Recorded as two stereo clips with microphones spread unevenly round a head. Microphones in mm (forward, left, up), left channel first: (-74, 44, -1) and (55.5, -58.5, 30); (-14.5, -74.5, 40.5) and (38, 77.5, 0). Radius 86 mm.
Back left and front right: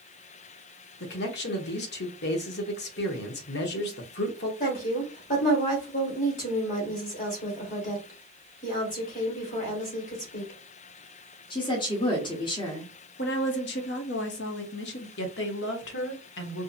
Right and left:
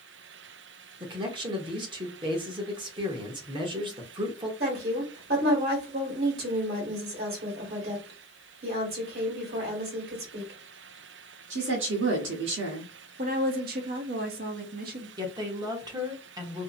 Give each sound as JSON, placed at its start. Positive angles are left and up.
{"t": 1.0, "sound": "a man speaking", "azimuth_deg": 130, "distance_m": 0.9}
{"t": 4.6, "sound": "a woman speaking", "azimuth_deg": 100, "distance_m": 1.2}
{"t": 11.5, "sound": "a woman speaking", "azimuth_deg": 75, "distance_m": 0.8}
{"t": 13.2, "sound": "a woman speaking", "azimuth_deg": 115, "distance_m": 0.7}
{"t": 15.2, "sound": "a woman speaking", "azimuth_deg": 135, "distance_m": 0.9}